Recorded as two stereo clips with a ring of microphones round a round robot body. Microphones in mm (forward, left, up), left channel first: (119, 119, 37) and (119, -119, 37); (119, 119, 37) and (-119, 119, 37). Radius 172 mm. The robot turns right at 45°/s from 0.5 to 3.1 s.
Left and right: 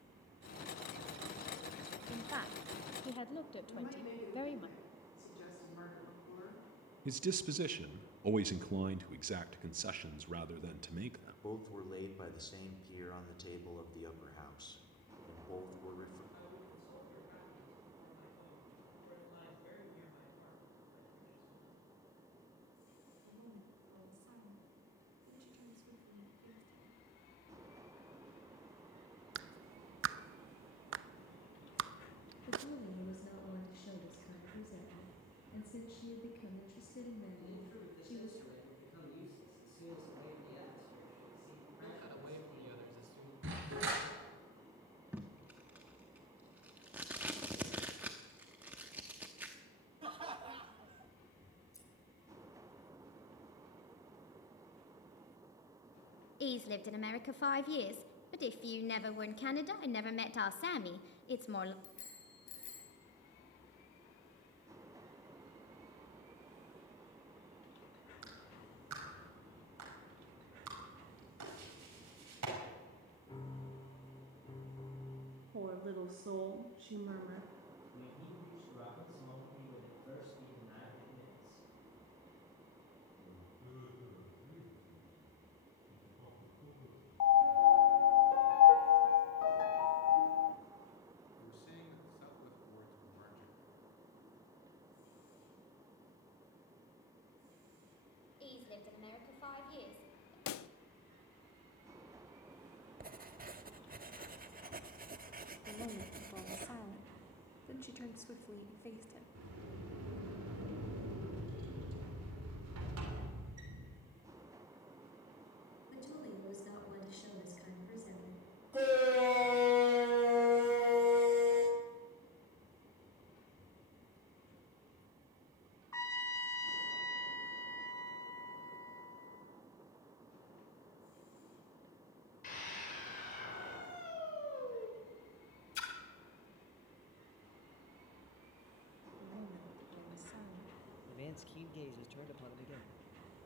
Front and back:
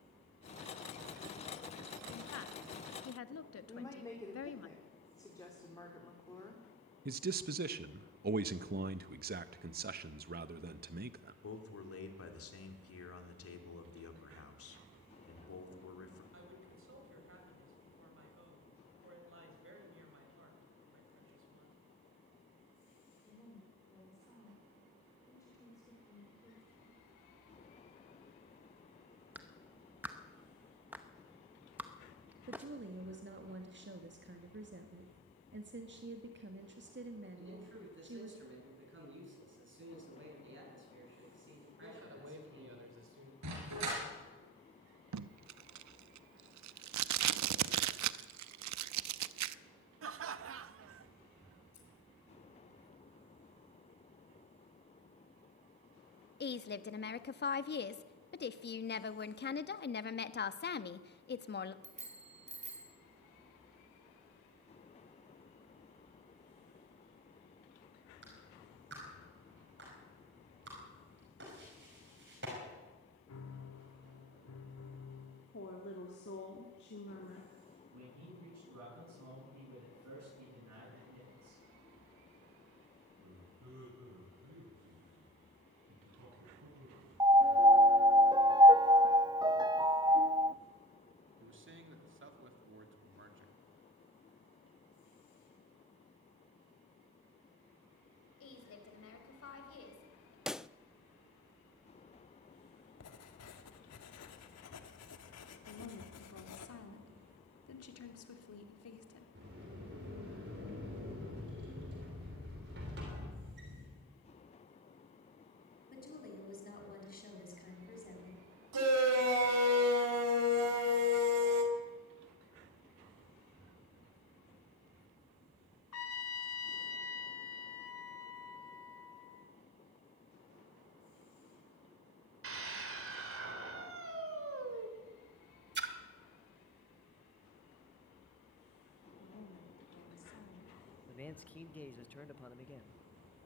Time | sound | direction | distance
2.1 | a woman speaking | 25° right | 1.2 m
3.7 | a woman speaking | 75° left | 3.5 m
7.0 | a man speaking | 140° right | 0.6 m
11.4 | a man speaking | 20° left | 3 m
16.3 | a woman speaking | 155° left | 6 m
23.2 | a woman speaking | 80° right | 3 m
29.4 | a clap | 100° right | 0.6 m
32.5 | a woman speaking | 145° left | 1.9 m
37.4 | a man speaking | 145° left | 10 m
41.8 | a man speaking | 130° right | 3 m
43.4 | a dog barking | 150° right | 4.5 m
45.1 | tape being pulled | 175° right | 0.6 m
50.0 | laughter | 160° right | 0.7 m
51.7 | scissors | 15° left | 5 m
56.4 | a woman speaking | 45° left | 1.2 m
61.8 | a bicycle bell | 120° left | 4 m
68.2 | a clap | 120° right | 5 m
73.3 | a piano | 20° left | 2 m
75.5 | a woman speaking | 55° right | 1.7 m
77.9 | a man speaking | straight behind | 9 m
83.2 | a man speaking | 165° right | 6.5 m
87.2 | a piano | 105° left | 0.6 m
91.4 | a man speaking | 145° left | 2.5 m
98.4 | a woman speaking | 20° left | 4.5 m
100.5 | a pop | 90° left | 0.6 m
103.0 | writing | 35° right | 1.3 m
105.7 | a woman speaking | 10° left | 3 m
109.3 | a sliding door | 125° right | 3 m
115.9 | a woman speaking | 50° left | 7 m
118.7 | a shout | 175° right | 4.5 m
125.9 | a trumpet | 10° left | 3 m
132.4 | a scream | 155° left | 4.5 m
135.8 | a splash | 135° left | 2 m
139.2 | a woman speaking | 45° right | 1.7 m
141.1 | a man speaking | 75° left | 1.0 m